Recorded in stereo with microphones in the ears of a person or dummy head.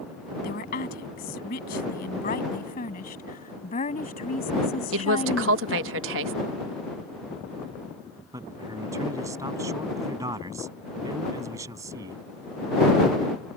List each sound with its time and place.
0.4 s a woman speaking: 45° left (ahead or behind); by 5.9 s 30° left (ahead or behind)
4.9 s a woman speaking: 65° right (ahead or behind)
8.3 s a man speaking: 15° right (ahead or behind)